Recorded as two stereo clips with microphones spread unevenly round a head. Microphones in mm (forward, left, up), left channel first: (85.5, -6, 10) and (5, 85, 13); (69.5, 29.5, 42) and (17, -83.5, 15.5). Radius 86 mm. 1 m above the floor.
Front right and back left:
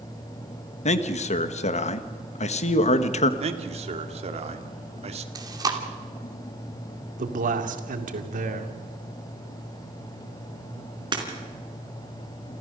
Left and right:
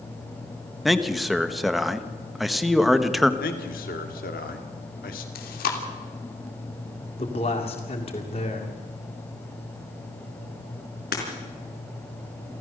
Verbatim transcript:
Thank you, sir, said I. I see you are determined. Thank you, sir, said I. I see. The blast entered there.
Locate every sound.
0.8 s a man speaking: 30° right, 1.2 m
3.4 s a man speaking: 100° left, 2.5 m
5.3 s chewing: 75° left, 3 m
7.2 s a man speaking: 120° left, 2 m
11.1 s breaking glass: 80° left, 4.5 m